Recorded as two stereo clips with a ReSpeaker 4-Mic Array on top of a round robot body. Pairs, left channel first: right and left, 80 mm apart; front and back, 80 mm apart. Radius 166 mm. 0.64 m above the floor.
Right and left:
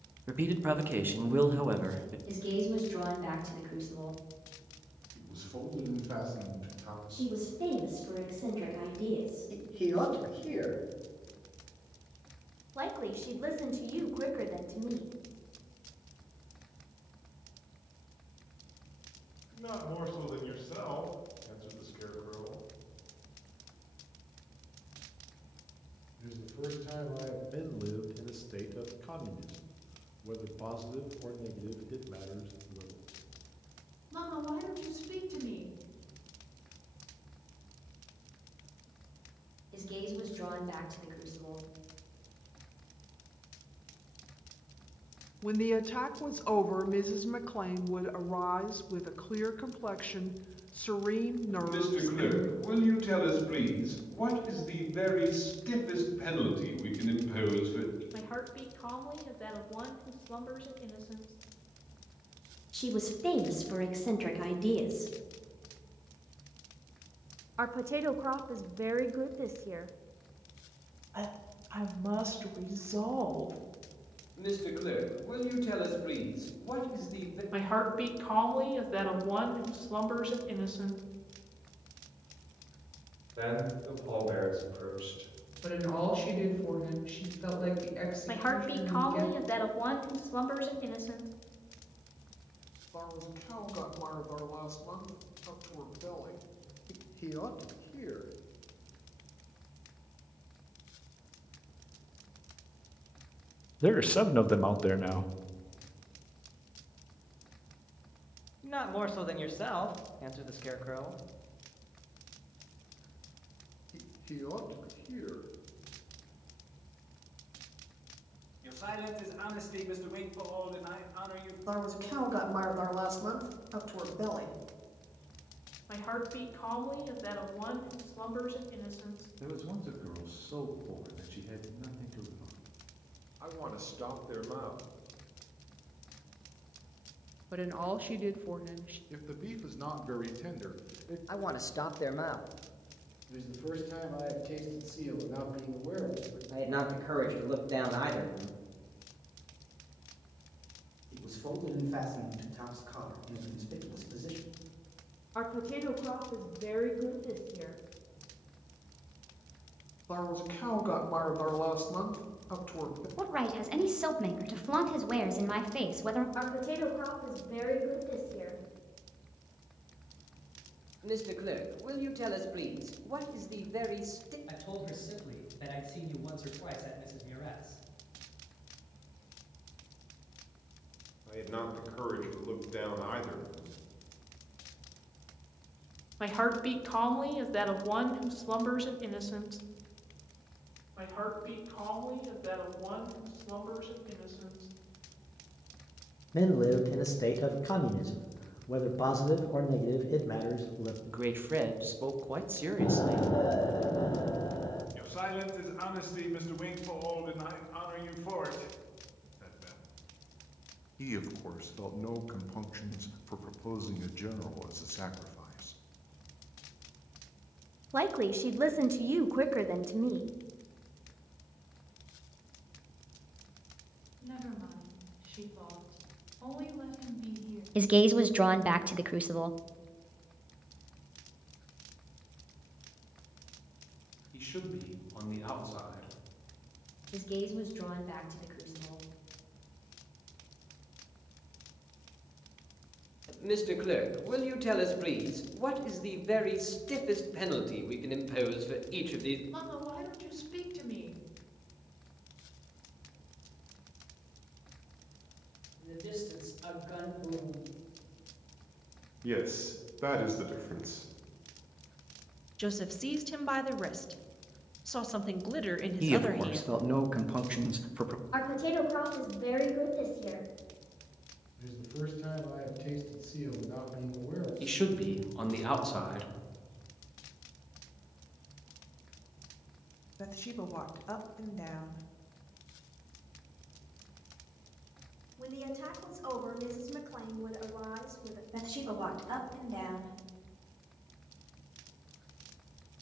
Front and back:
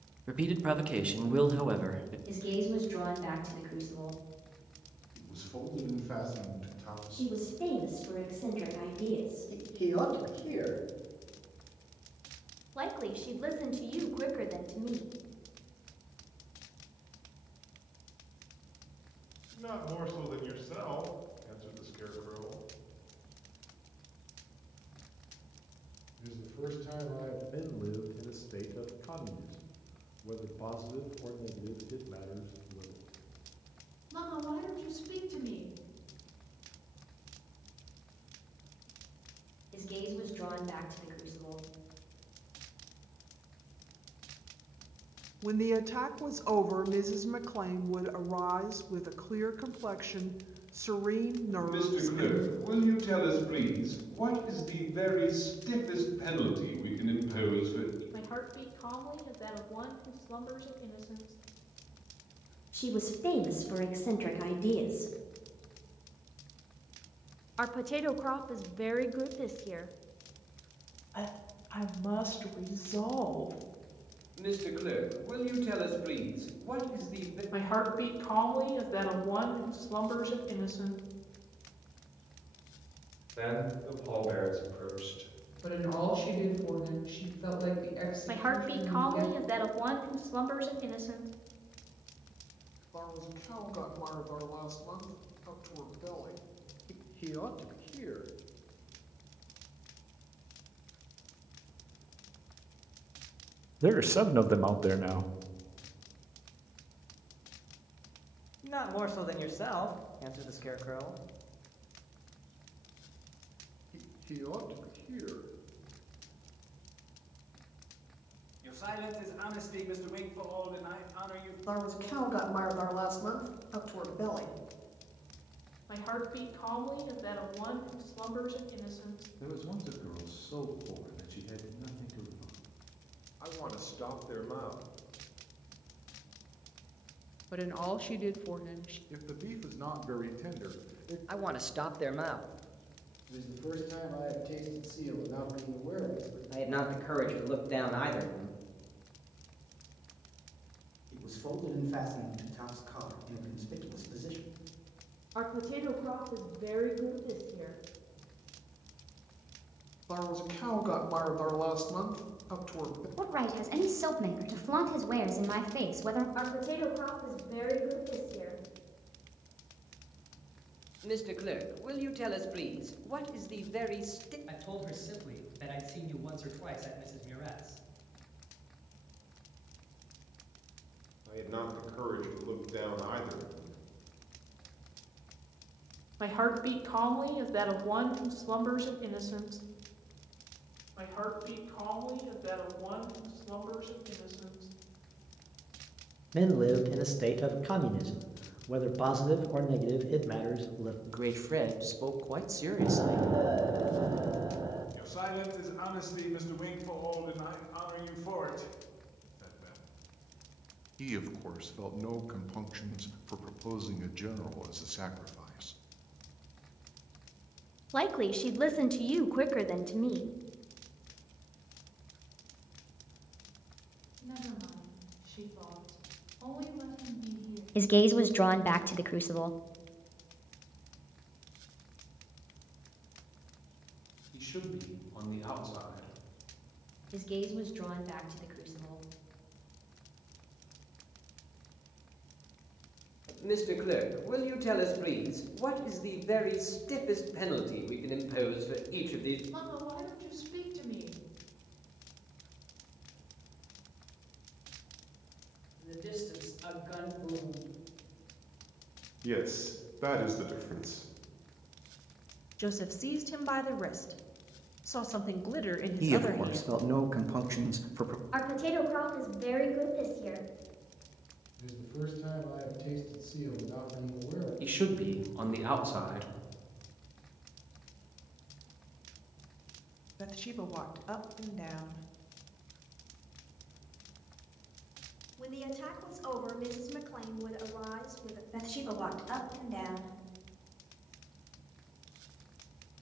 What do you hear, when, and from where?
0.3 s a man speaking: 120° left, 0.8 m
2.3 s a woman speaking: 120° left, 2.5 m
5.2 s a man speaking: 85° left, 2.5 m
7.1 s a woman speaking: 75° left, 1.4 m
9.5 s a man speaking: 5° left, 1.6 m
12.8 s a woman speaking: 115° left, 1.2 m
19.5 s a man speaking: 75° right, 1.6 m
26.2 s a man speaking: 140° left, 2 m
27.5 s a man speaking: straight ahead, 0.8 m
34.1 s a woman speaking: 135° left, 3 m
39.7 s a woman speaking: 60° left, 1.8 m
45.4 s a woman speaking: 155° right, 0.6 m
51.5 s a man speaking: 20° right, 2.5 m
58.1 s a woman speaking: 20° right, 0.7 m
62.7 s a woman speaking: 5° right, 0.9 m
67.6 s a woman speaking: 85° left, 0.5 m
71.1 s a woman speaking: 45° left, 0.8 m
74.4 s a man speaking: 115° right, 1.9 m
77.5 s a woman speaking: 15° left, 1.4 m
83.4 s a man speaking: 95° left, 2.5 m
85.6 s a woman speaking: 15° right, 2 m
88.3 s a woman speaking: 140° right, 1.0 m
92.9 s a woman speaking: 40° right, 1.1 m
96.9 s a man speaking: 55° right, 0.7 m
103.8 s a man speaking: 155° right, 0.5 m
108.6 s a man speaking: 25° right, 0.8 m
113.9 s a man speaking: 130° right, 1.0 m
118.6 s a man speaking: 135° left, 1.7 m
121.7 s a woman speaking: 50° left, 1.1 m
125.9 s a woman speaking: 35° right, 1.2 m
129.4 s a man speaking: 35° left, 0.9 m
133.4 s a man speaking: 45° left, 1.0 m
137.5 s a woman speaking: 50° left, 0.6 m
139.1 s a man speaking: 165° left, 0.9 m
141.3 s a man speaking: 105° right, 0.6 m
143.3 s a man speaking: 10° right, 1.7 m
146.5 s a man speaking: 70° left, 0.9 m
151.1 s a man speaking: 130° left, 2 m
155.3 s a woman speaking: 160° right, 0.8 m
160.1 s a woman speaking: 65° right, 1.1 m
163.2 s a woman speaking: 165° left, 0.9 m
166.3 s a woman speaking: 35° right, 1.4 m
171.0 s a man speaking: 95° left, 0.9 m
174.5 s a man speaking: 100° right, 2.0 m
181.3 s a man speaking: 165° right, 1.2 m
186.2 s a woman speaking: straight behind, 0.9 m
191.0 s a woman speaking: 135° left, 2 m
196.3 s a man speaking: 100° right, 0.7 m
201.1 s a woman speaking: 145° left, 0.7 m
202.8 s an explosion: 135° right, 0.6 m
204.9 s a man speaking: 25° right, 1.3 m
211.0 s a man speaking: 105° right, 0.7 m
217.9 s a woman speaking: 70° left, 0.6 m
224.2 s a woman speaking: 155° left, 1.7 m
227.8 s a woman speaking: 35° left, 0.5 m
234.3 s a man speaking: 35° right, 1.3 m
237.1 s a woman speaking: 115° right, 1.1 m
243.3 s a man speaking: 10° right, 1.1 m
249.5 s a woman speaking: straight behind, 1.6 m
255.8 s a woman speaking: 100° left, 3 m
259.2 s a man speaking: 135° left, 0.8 m
262.6 s a woman speaking: 10° right, 0.7 m
266.0 s a man speaking: 160° left, 0.6 m
268.3 s a woman speaking: 90° right, 1.7 m
271.6 s a man speaking: 15° right, 2 m
274.6 s a man speaking: 170° right, 1.2 m
280.2 s a woman speaking: 70° right, 0.8 m
285.4 s a woman speaking: 85° left, 1.3 m
288.5 s a woman speaking: 80° left, 1.9 m